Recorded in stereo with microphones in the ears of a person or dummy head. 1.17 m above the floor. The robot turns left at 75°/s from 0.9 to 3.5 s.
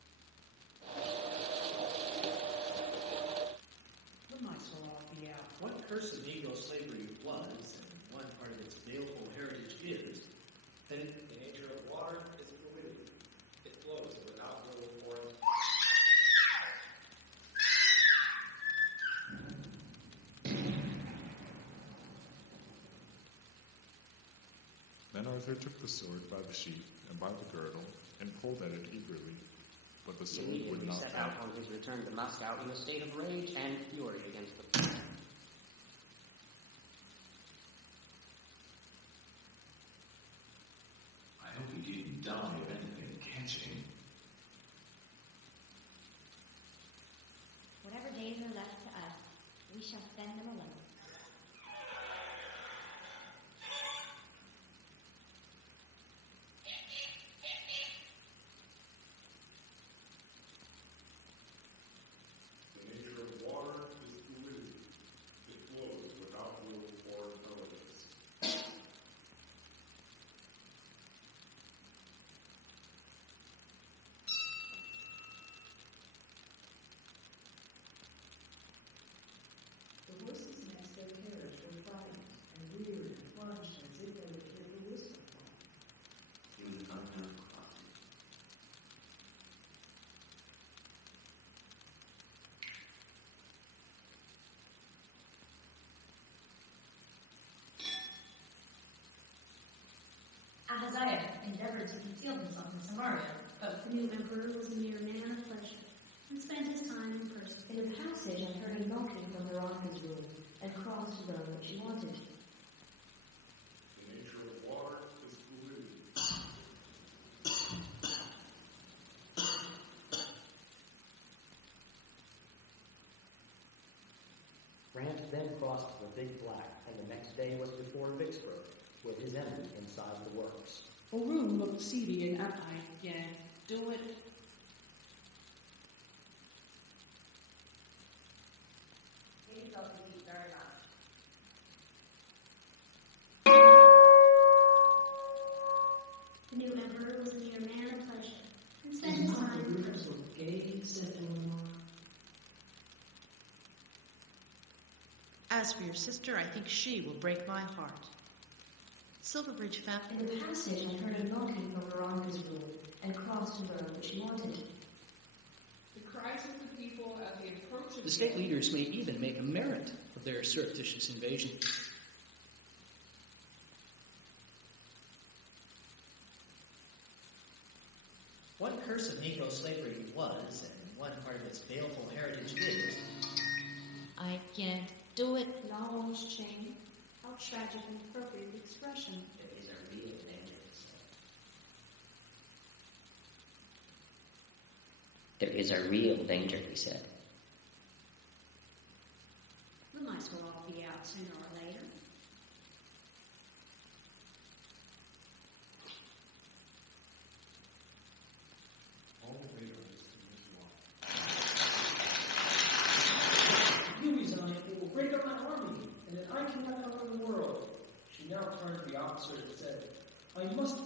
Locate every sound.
4.3 s a woman speaking: 45° left (ahead or behind), 1.0 m
5.6 s a man speaking: 70° right (ahead or behind), 1.0 m
11.3 s a man speaking: 60° right (ahead or behind), 1.7 m
15.4 s a baby crying: 65° left (ahead or behind), 1.8 m
19.3 s a gunshot: 50° right (ahead or behind), 0.7 m
25.1 s a man speaking: 80° left, 0.5 m
30.3 s a man speaking: 25° right (ahead or behind), 0.6 m
34.7 s a door slam: 80° right, 0.5 m
41.4 s a man speaking: 65° right (ahead or behind), 3.5 m
47.8 s a woman speaking: 30° left (ahead or behind), 1.0 m
51.0 s a squeak: 70° right (ahead or behind), 3 m
56.6 s a squeak: 25° right (ahead or behind), 1.3 m
62.7 s a man speaking: 65° right (ahead or behind), 2 m
68.4 s a snare drum: 25° left (ahead or behind), 3 m
74.3 s a bell: 5° left (ahead or behind), 1.9 m
80.1 s a woman speaking: 20° left (ahead or behind), 2.5 m
86.6 s a man speaking: 45° left (ahead or behind), 1.9 m
92.6 s a finger snap: 25° right (ahead or behind), 1.1 m
97.8 s a clink: 30° right (ahead or behind), 1.2 m
100.7 s a woman speaking: 50° right (ahead or behind), 3 m
103.8 s a woman speaking: 70° right (ahead or behind), 1.4 m
107.7 s a woman speaking: 20° left (ahead or behind), 1.5 m
114.0 s a man speaking: 85° right, 1.8 m
116.2 s a cough: 20° left (ahead or behind), 0.7 m
124.9 s a man speaking: 45° left (ahead or behind), 0.9 m
131.1 s a woman speaking: 25° left (ahead or behind), 0.8 m
132.6 s a woman speaking: 45° left (ahead or behind), 0.7 m
139.5 s a woman speaking: 15° left (ahead or behind), 3.5 m
143.5 s a guitar: 55° left (ahead or behind), 0.9 m
146.5 s a woman speaking: 80° right, 1.6 m
149.0 s a woman speaking: 75° right (ahead or behind), 2.5 m
155.5 s a woman speaking: 60° right (ahead or behind), 0.5 m
160.1 s a woman speaking: 75° left (ahead or behind), 2 m
165.9 s a woman speaking: 40° left (ahead or behind), 1.4 m
168.0 s a man speaking: 40° right (ahead or behind), 0.6 m
171.6 s chewing: 70° left (ahead or behind), 1.8 m
178.6 s a man speaking: 60° left (ahead or behind), 1.0 m
182.4 s a microwave: 50° left (ahead or behind), 0.9 m
184.2 s a woman speaking: 25° left (ahead or behind), 0.7 m
185.6 s a woman speaking: 45° left (ahead or behind), 0.8 m
189.4 s a man speaking: 75° right (ahead or behind), 2.5 m
195.4 s a man speaking: 40° left (ahead or behind), 0.6 m
199.9 s a woman speaking: 50° right (ahead or behind), 0.8 m
205.7 s footsteps: 50° right (ahead or behind), 3.5 m
209.2 s a man speaking: 65° right (ahead or behind), 2.5 m
211.0 s crumpling: 60° left (ahead or behind), 1.1 m
213.8 s a man speaking: 30° left (ahead or behind), 2.5 m